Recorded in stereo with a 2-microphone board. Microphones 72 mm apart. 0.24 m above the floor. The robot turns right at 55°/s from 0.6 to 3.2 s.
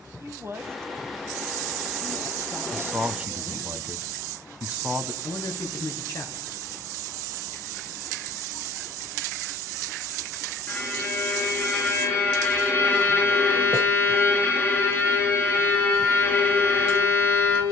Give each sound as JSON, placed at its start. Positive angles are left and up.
{"t": 0.2, "sound": "a woman speaking", "azimuth_deg": -75, "distance_m": 1.9}
{"t": 2.7, "sound": "a man speaking", "side_deg": -35, "distance_m": 1.4}
{"t": 5.2, "sound": "a man speaking", "side_deg": 55, "distance_m": 4.0}
{"t": 10.7, "sound": "a violin", "side_deg": 30, "distance_m": 4.0}